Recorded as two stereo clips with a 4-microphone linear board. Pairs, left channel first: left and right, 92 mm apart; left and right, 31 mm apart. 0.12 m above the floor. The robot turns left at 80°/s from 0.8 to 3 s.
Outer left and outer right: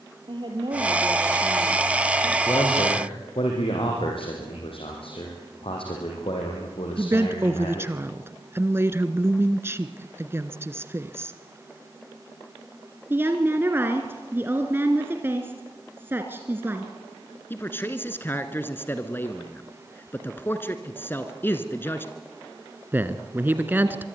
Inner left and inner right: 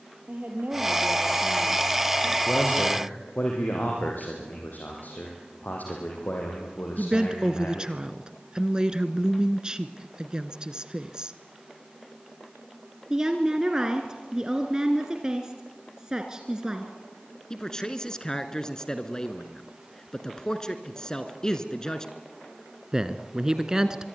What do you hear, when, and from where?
0.3 s a woman speaking: 115° right, 3.5 m; by 2.4 s 120° left, 3.5 m
2.5 s a man speaking: 140° left, 5 m; by 7.9 s 95° left, 5 m
7.0 s a woman speaking: 25° right (ahead or behind), 1.3 m
13.1 s a woman speaking: 25° right (ahead or behind), 1.8 m
17.5 s a man speaking: 25° left (ahead or behind), 1.7 m
22.9 s a man speaking: 20° right (ahead or behind), 1.4 m